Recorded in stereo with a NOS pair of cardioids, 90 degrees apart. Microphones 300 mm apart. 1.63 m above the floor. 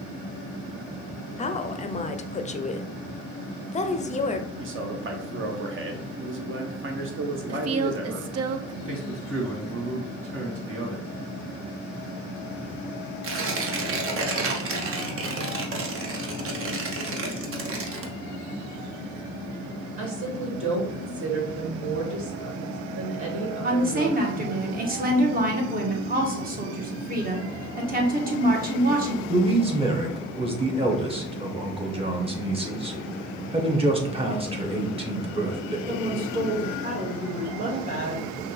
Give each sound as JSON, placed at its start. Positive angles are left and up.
{"t": 1.4, "sound": "a woman speaking", "azimuth_deg": 25, "distance_m": 0.5}
{"t": 4.6, "sound": "a man speaking", "azimuth_deg": -45, "distance_m": 1.1}
{"t": 7.5, "sound": "a woman speaking", "azimuth_deg": -55, "distance_m": 0.7}
{"t": 8.8, "sound": "a man speaking", "azimuth_deg": -50, "distance_m": 1.8}
{"t": 13.2, "sound": "tearing paper", "azimuth_deg": -45, "distance_m": 1.0}
{"t": 20.0, "sound": "a woman speaking", "azimuth_deg": -45, "distance_m": 2.5}
{"t": 23.6, "sound": "a woman speaking", "azimuth_deg": -30, "distance_m": 1.4}
{"t": 29.3, "sound": "a man speaking", "azimuth_deg": -20, "distance_m": 1.4}
{"t": 35.9, "sound": "a woman speaking", "azimuth_deg": -30, "distance_m": 2.0}